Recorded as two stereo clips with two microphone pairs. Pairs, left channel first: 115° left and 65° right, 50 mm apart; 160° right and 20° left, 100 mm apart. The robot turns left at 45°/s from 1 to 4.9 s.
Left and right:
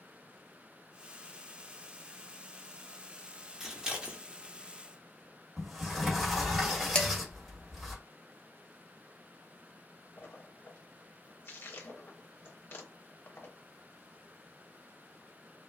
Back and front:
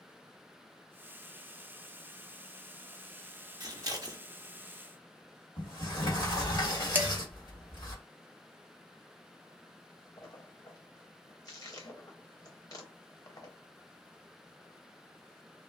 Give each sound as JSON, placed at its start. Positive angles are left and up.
{"t": 3.6, "sound": "scissors", "azimuth_deg": 15, "distance_m": 0.6}
{"t": 5.6, "sound": "a sliding door", "azimuth_deg": -155, "distance_m": 1.6}
{"t": 7.0, "sound": "dishes clattering", "azimuth_deg": 70, "distance_m": 0.5}
{"t": 10.2, "sound": "a splash", "azimuth_deg": 150, "distance_m": 0.7}